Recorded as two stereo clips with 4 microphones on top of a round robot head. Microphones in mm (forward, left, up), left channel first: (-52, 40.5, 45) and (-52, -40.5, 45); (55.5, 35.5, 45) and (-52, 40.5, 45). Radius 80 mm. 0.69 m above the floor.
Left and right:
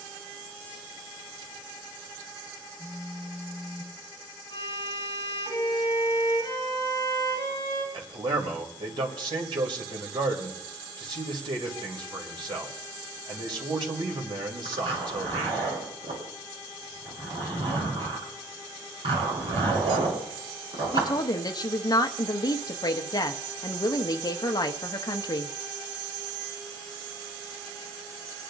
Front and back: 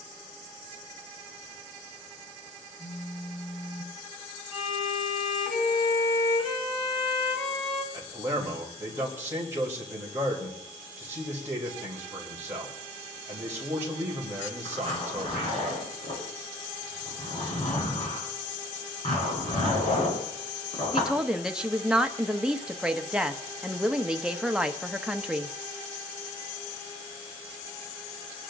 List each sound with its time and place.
2.8 s a phone buzzing: 40° right, 3 m
4.5 s a violin: 35° left, 3 m
7.9 s a man speaking: 110° right, 3 m
14.7 s a zipper: 60° right, 6.5 m
20.9 s a woman speaking: 95° left, 0.8 m